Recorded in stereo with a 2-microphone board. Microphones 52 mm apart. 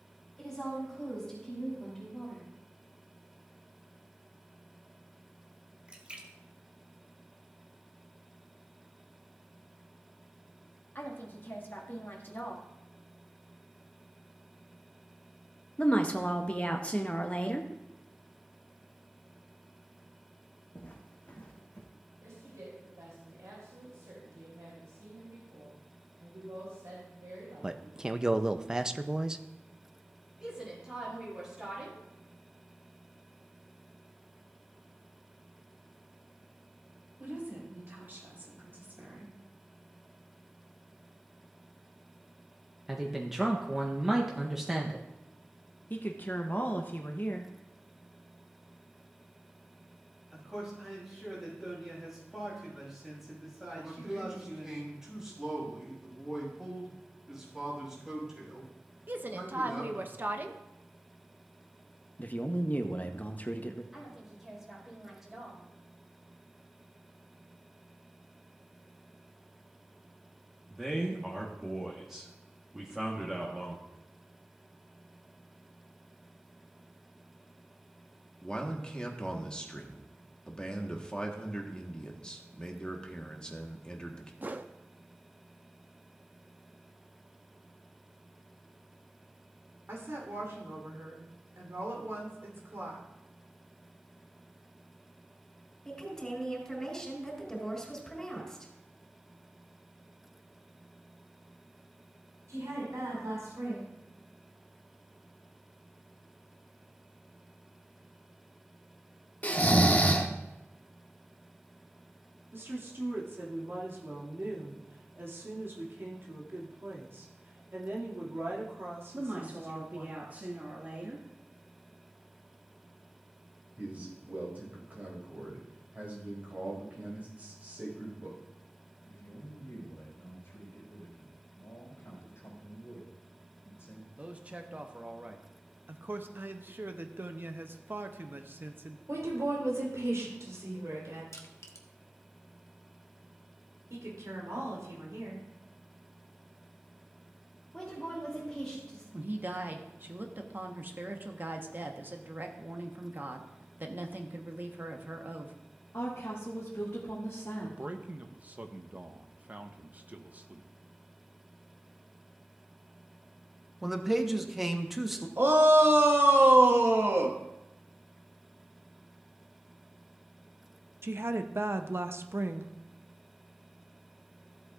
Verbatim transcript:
It is all enclosed and can move underwater. I don't think he cares about being liked at all. The mice will all be out sooner or later. Risky Dick provides an absolute certainty of having seen him before, and we both said very well. What, can't we go a little faster, boys? Isn't it time we were starting? What is it, Natasha and Princess Mary? Had he been drunk, one might understand it. He could cure them all if he were here. Of course, I am sure that Donia has far too much sense, and besides, she loves you. Came too slowly. The boy pulled his father's coattail. Isn't it time we were starting? And if you only knew what I have gone through to get rid. I don't think he cares about being liked at all. They are boys. We found it out long. While encamped on this stream, a band of five hundred Indians made their appearance and entered the camp. I sat watching over her, and all at once its clock. It contained the information that the divorce was pronounced. She had it bad last spring. Mister Stewart said we might as well noon as soon as we came to a good place, and then he would ride across. The mice will all be out sooner or later. His well-tempered clavichord has been called the pianist's sacred book. If you only knew what I've gone through to get rid of him, all kinds of trouble and wood. Those checked off are all right. Of course, I am sure that Donia has far too much sense, and Winterbourne was impatient to see her again. He could cure them all if he were here. Winterbourne was impatient to see. When he died, she looked upon her spiritual guide's death as a direct warning from God that nothing could relieve her of her oath. Our castle was built upon the sand. The breaking of the sudden dawn found him still asleep. When the pages came too slow. Oh! She had it bad last spring.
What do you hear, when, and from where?
0.4 s a woman speaking: 10° left (ahead or behind), 4.5 m
5.9 s a splash: 20° right (ahead or behind), 1.4 m
10.9 s a woman speaking: 40° left (ahead or behind), 1.8 m
15.8 s a woman speaking: 25° left (ahead or behind), 0.7 m
20.8 s footsteps: 30° left (ahead or behind), 2.5 m; by 21.9 s 20° left (ahead or behind), 3 m
22.2 s a woman speaking: 80° right, 3.5 m
27.6 s a man speaking: 15° right (ahead or behind), 0.6 m
30.4 s a woman speaking: 15° right (ahead or behind), 5 m
37.2 s a woman speaking: 40° right (ahead or behind), 5 m
42.9 s a man speaking: 5° right (ahead or behind), 0.8 m
45.9 s a woman speaking: 40° left (ahead or behind), 0.7 m
50.3 s a man speaking: 10° right (ahead or behind), 5 m
53.8 s a man speaking: 10° right (ahead or behind), 5 m
59.1 s a woman speaking: 40° right (ahead or behind), 0.8 m
62.2 s a man speaking: 30° left (ahead or behind), 0.8 m
63.9 s a woman speaking: 10° right (ahead or behind), 4.5 m
70.7 s a man speaking: 5° right (ahead or behind), 1.3 m
78.4 s a man speaking: 15° left (ahead or behind), 1.4 m
84.4 s a whoosh: 35° right (ahead or behind), 0.5 m
89.9 s a woman speaking: 55° right (ahead or behind), 3 m
95.8 s a woman speaking: 15° left (ahead or behind), 3.5 m
102.5 s a woman speaking: 85° right, 5 m
109.4 s snoring: 30° left (ahead or behind), 1.1 m
112.5 s a woman speaking: 45° right (ahead or behind), 2 m
119.1 s a woman speaking: 40° right (ahead or behind), 1.7 m
123.8 s a man speaking: 30° right (ahead or behind), 5 m
129.1 s a man speaking: 55° left (ahead or behind), 4.5 m
134.2 s a man speaking: 25° right (ahead or behind), 1.1 m
135.9 s a man speaking: 40° right (ahead or behind), 0.6 m
139.1 s a woman speaking: 75° right (ahead or behind), 4 m
141.3 s crushing: 65° left (ahead or behind), 1.1 m
143.9 s a woman speaking: 80° right, 3 m
147.7 s a woman speaking: 5° left (ahead or behind), 3 m
149.1 s a woman speaking: 40° right (ahead or behind), 1.1 m
155.9 s a woman speaking: 50° left (ahead or behind), 2 m
157.6 s a man speaking: 30° right (ahead or behind), 0.8 m
163.8 s a man speaking: 5° right (ahead or behind), 1.0 m
165.4 s a shout: 50° right (ahead or behind), 1.4 m
171.0 s a woman speaking: 50° right (ahead or behind), 0.7 m